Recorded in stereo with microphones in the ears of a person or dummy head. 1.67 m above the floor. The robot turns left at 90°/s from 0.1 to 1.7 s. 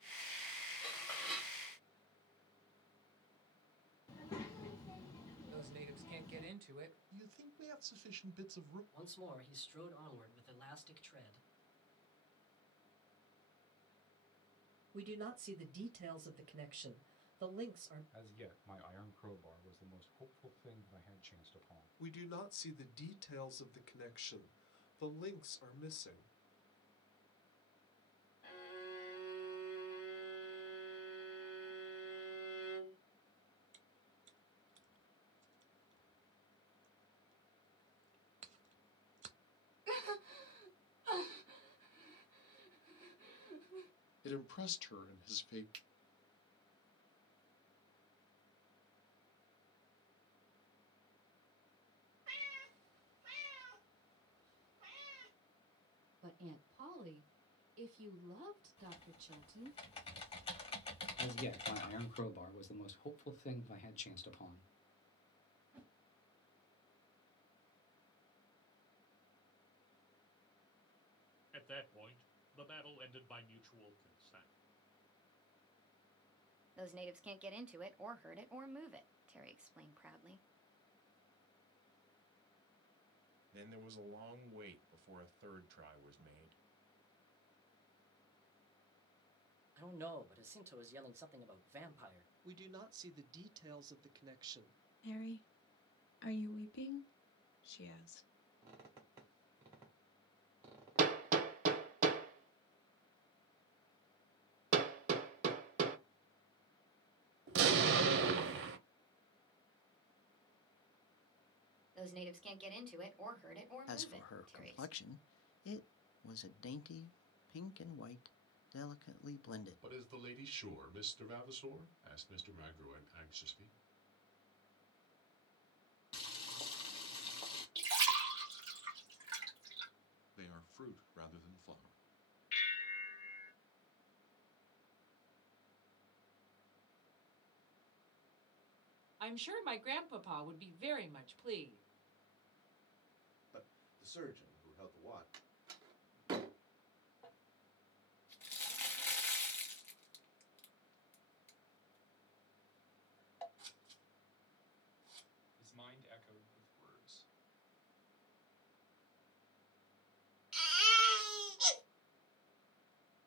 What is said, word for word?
Those natives can't get into it. You think we have sufficient bits of rope? Once more, he strode onward with elastic tread. We do not see the details of the connection. The links are... As yet, my iron crowbar was the most hopeful thing that I had chanced upon. We do not see the details of the connection. The links are missing. It impressed her in his fake. But Aunt Polly, if you loved Doctor Chilton... As yet, my iron crowbar was the most hopeful thing that I had chanced upon. At that point, the battle ended by mutual consent. Those natives can't get into it, or hurt it, or move it, Terry explained proudly. Then there was a long wait before a third try was made. I don't know, but Jacinto is yelling something about vampire. We do not see the details of the connection. Harry, are you weeping? She asked. Those natives can't get into it, or hurt it, or move it. As for her complexion, it was a dainty pink and white, delicately blended. But is the lady sure, Mister Vavasor? Asked Mister Magruin anxiously. They are fruit rather than flower. I'm sure my grandpapa would be very much pleased. But the surgeon who held the watch. His mind echoed with words.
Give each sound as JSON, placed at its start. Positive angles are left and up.
{"t": 0.8, "sound": "dishes clattering", "azimuth_deg": 50, "distance_m": 1.0}
{"t": 4.1, "sound": "a child speaking", "side_deg": 20, "distance_m": 0.5}
{"t": 5.5, "sound": "a woman speaking", "side_deg": -40, "distance_m": 0.7}
{"t": 7.1, "sound": "a man speaking", "side_deg": -75, "distance_m": 0.8}
{"t": 8.9, "sound": "a man speaking", "side_deg": 10, "distance_m": 1.8}
{"t": 14.9, "sound": "a man speaking", "side_deg": -35, "distance_m": 0.7}
{"t": 18.1, "sound": "a man speaking", "side_deg": 5, "distance_m": 1.0}
{"t": 22.0, "sound": "a man speaking", "side_deg": 55, "distance_m": 0.8}
{"t": 28.4, "sound": "a violin", "side_deg": 35, "distance_m": 1.7}
{"t": 33.7, "sound": "chewing", "side_deg": -40, "distance_m": 0.5}
{"t": 39.9, "sound": "a gasp", "side_deg": -20, "distance_m": 1.1}
{"t": 44.2, "sound": "a man speaking", "side_deg": 70, "distance_m": 0.8}
{"t": 45.7, "sound": "a finger snap", "side_deg": -30, "distance_m": 1.1}
{"t": 52.3, "sound": "a cat meowing", "side_deg": -15, "distance_m": 0.9}
{"t": 56.2, "sound": "a woman speaking", "side_deg": -40, "distance_m": 1.0}
{"t": 58.8, "sound": "typing on a keyboard", "side_deg": 25, "distance_m": 0.9}
{"t": 61.2, "sound": "a man speaking", "side_deg": 45, "distance_m": 1.1}
{"t": 65.7, "sound": "a whoosh", "side_deg": -10, "distance_m": 0.7}
{"t": 71.5, "sound": "a man speaking", "side_deg": 5, "distance_m": 0.6}
{"t": 76.8, "sound": "a woman speaking", "side_deg": -5, "distance_m": 0.5}
{"t": 83.5, "sound": "a man speaking", "side_deg": -60, "distance_m": 1.0}
{"t": 89.8, "sound": "a man speaking", "side_deg": -15, "distance_m": 0.9}
{"t": 92.4, "sound": "a man speaking", "side_deg": -20, "distance_m": 0.7}
{"t": 95.0, "sound": "a woman speaking", "side_deg": 70, "distance_m": 0.9}
{"t": 98.6, "sound": "a squeak", "side_deg": -15, "distance_m": 0.5}
{"t": 101.0, "sound": "hammering", "side_deg": -45, "distance_m": 1.1}
{"t": 107.5, "sound": "an explosion", "side_deg": -65, "distance_m": 0.7}
{"t": 112.0, "sound": "a woman speaking", "side_deg": 5, "distance_m": 1.8}
{"t": 113.9, "sound": "a man speaking", "side_deg": 75, "distance_m": 0.5}
{"t": 119.8, "sound": "a man speaking", "side_deg": -30, "distance_m": 1.6}
{"t": 126.1, "sound": "boiling", "side_deg": 30, "distance_m": 1.1}
{"t": 127.8, "sound": "a splash", "side_deg": -25, "distance_m": 1.6}
{"t": 130.4, "sound": "a man speaking", "side_deg": 85, "distance_m": 0.6}
{"t": 132.5, "sound": "a bell", "side_deg": 45, "distance_m": 0.6}
{"t": 139.2, "sound": "a woman speaking", "side_deg": -35, "distance_m": 1.1}
{"t": 143.5, "sound": "a man speaking", "side_deg": 15, "distance_m": 1.2}
{"t": 145.3, "sound": "a door slam", "side_deg": -25, "distance_m": 0.5}
{"t": 147.2, "sound": "crumpling", "side_deg": 15, "distance_m": 1.0}
{"t": 153.6, "sound": "scissors", "side_deg": -30, "distance_m": 1.8}
{"t": 155.6, "sound": "a man speaking", "side_deg": 5, "distance_m": 1.9}
{"t": 160.5, "sound": "a baby crying", "side_deg": 0, "distance_m": 1.8}